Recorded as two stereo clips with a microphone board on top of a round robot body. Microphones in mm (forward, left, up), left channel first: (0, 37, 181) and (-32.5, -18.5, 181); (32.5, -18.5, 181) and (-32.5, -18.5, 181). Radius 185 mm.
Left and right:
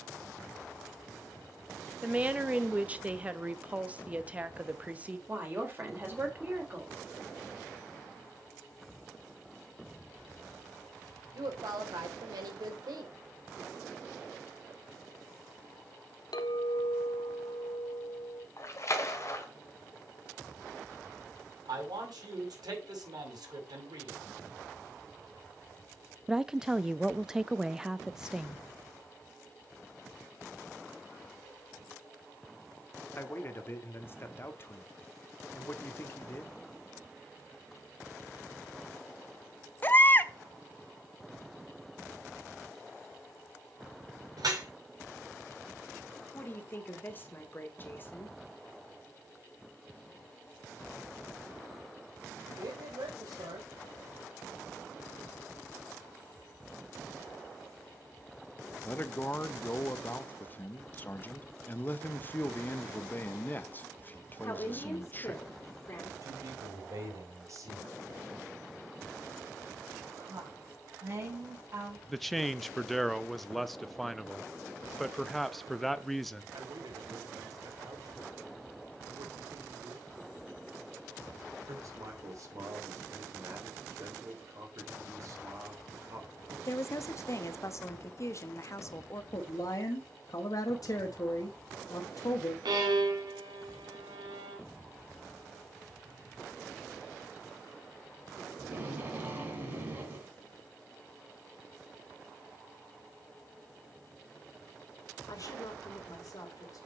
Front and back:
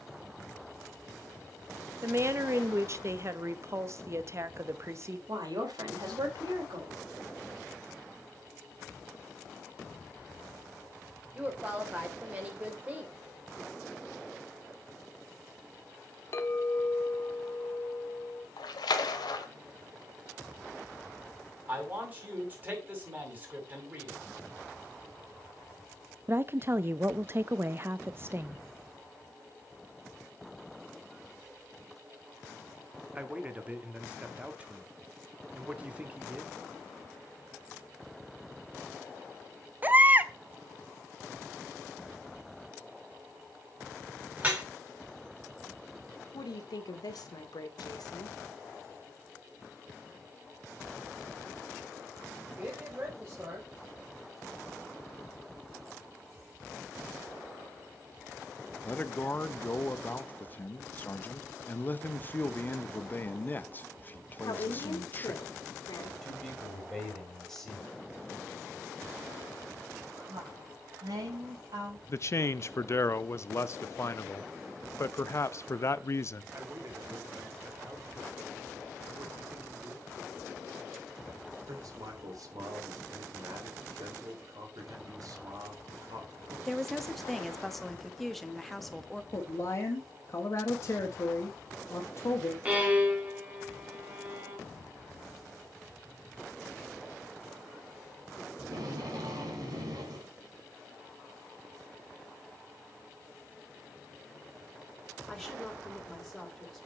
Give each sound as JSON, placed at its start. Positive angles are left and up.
{"t": 2.0, "sound": "a woman speaking", "azimuth_deg": 180, "distance_m": 1.2}
{"t": 5.3, "sound": "a woman speaking", "azimuth_deg": -175, "distance_m": 3.5}
{"t": 11.3, "sound": "a woman speaking", "azimuth_deg": -110, "distance_m": 3.0}
{"t": 16.3, "sound": "a clink", "azimuth_deg": 55, "distance_m": 1.1}
{"t": 18.6, "sound": "a splash", "azimuth_deg": 10, "distance_m": 1.3}
{"t": 21.7, "sound": "a man speaking", "azimuth_deg": -120, "distance_m": 6.0}
{"t": 26.3, "sound": "a woman speaking", "azimuth_deg": 165, "distance_m": 0.6}
{"t": 33.1, "sound": "a man speaking", "azimuth_deg": 115, "distance_m": 1.5}
{"t": 39.8, "sound": "a baby crying", "azimuth_deg": 120, "distance_m": 0.9}
{"t": 44.4, "sound": "dripping", "azimuth_deg": -110, "distance_m": 5.0}
{"t": 46.3, "sound": "a woman speaking", "azimuth_deg": 0, "distance_m": 1.9}
{"t": 52.5, "sound": "a man speaking", "azimuth_deg": -115, "distance_m": 3.5}
{"t": 58.9, "sound": "a man speaking", "azimuth_deg": 30, "distance_m": 0.9}
{"t": 64.4, "sound": "a woman speaking", "azimuth_deg": 10, "distance_m": 2.5}
{"t": 66.2, "sound": "a man speaking", "azimuth_deg": -85, "distance_m": 3.5}
{"t": 70.1, "sound": "a woman speaking", "azimuth_deg": -155, "distance_m": 5.0}
{"t": 72.1, "sound": "a man speaking", "azimuth_deg": -30, "distance_m": 0.7}
{"t": 76.5, "sound": "a man speaking", "azimuth_deg": -130, "distance_m": 3.0}
{"t": 81.7, "sound": "a man speaking", "azimuth_deg": -155, "distance_m": 4.0}
{"t": 86.7, "sound": "a woman speaking", "azimuth_deg": 90, "distance_m": 1.4}
{"t": 89.3, "sound": "a woman speaking", "azimuth_deg": 40, "distance_m": 1.9}
{"t": 92.7, "sound": "a violin", "azimuth_deg": -105, "distance_m": 2.5}
{"t": 98.6, "sound": "tape being pulled", "azimuth_deg": -175, "distance_m": 4.5}
{"t": 105.3, "sound": "a woman speaking", "azimuth_deg": 95, "distance_m": 2.5}